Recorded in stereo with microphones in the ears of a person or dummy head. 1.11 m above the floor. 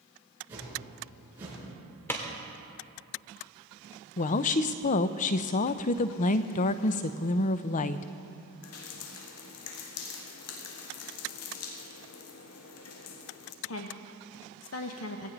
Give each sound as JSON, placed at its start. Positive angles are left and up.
{"t": 0.5, "sound": "a whoosh", "side_deg": -15, "distance_m": 6.5}
{"t": 2.1, "sound": "a pop", "side_deg": 15, "distance_m": 1.9}
{"t": 4.2, "sound": "a woman speaking", "side_deg": 30, "distance_m": 0.5}
{"t": 8.6, "sound": "dripping", "side_deg": 65, "distance_m": 1.4}
{"t": 13.7, "sound": "a woman speaking", "side_deg": 60, "distance_m": 0.9}